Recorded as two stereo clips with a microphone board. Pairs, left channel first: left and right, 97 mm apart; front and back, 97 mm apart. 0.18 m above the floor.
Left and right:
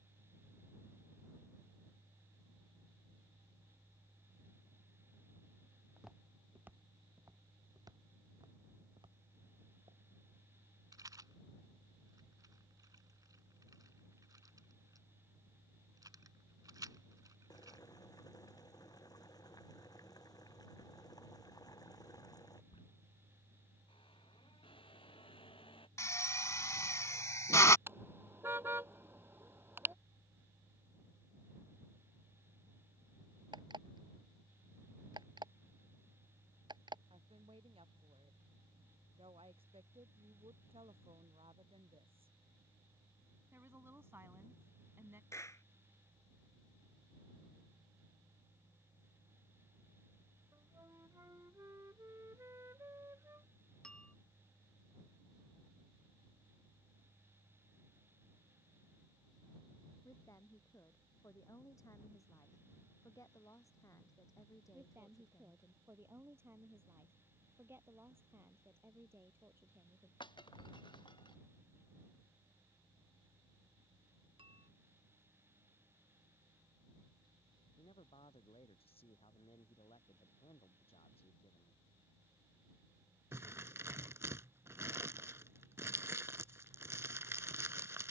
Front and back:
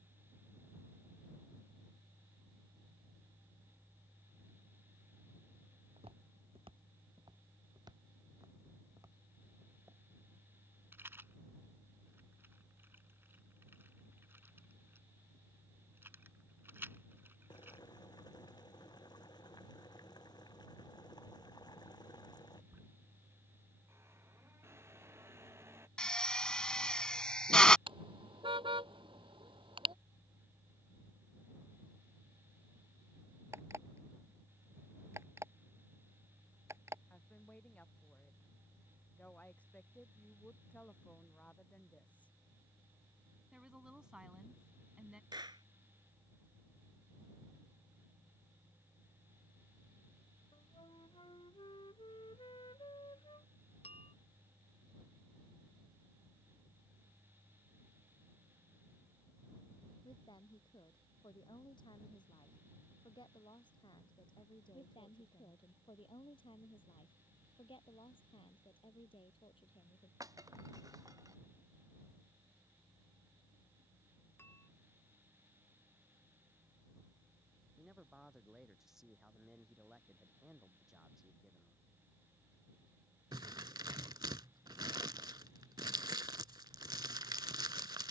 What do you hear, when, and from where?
6.0 s footsteps: 175° right; by 10.0 s 115° right
10.9 s a rattle: 125° right
17.5 s boiling: 45° left
22.7 s a squeak: 115° left
26.0 s a drill: 75° left
27.9 s a car horn: 155° right
33.5 s an alarm clock: 120° right
37.1 s a woman speaking: 75° right
43.5 s a woman speaking: 110° right
45.3 s a clap: 145° left
50.5 s a flute: 30° right
53.8 s a bell: 10° left
60.0 s a woman speaking: 35° left
64.7 s a woman speaking: 25° right
70.2 s breaking glass: 125° left
74.4 s a bell: 65° right
77.8 s a man speaking: 95° left
83.3 s crumpling: 145° right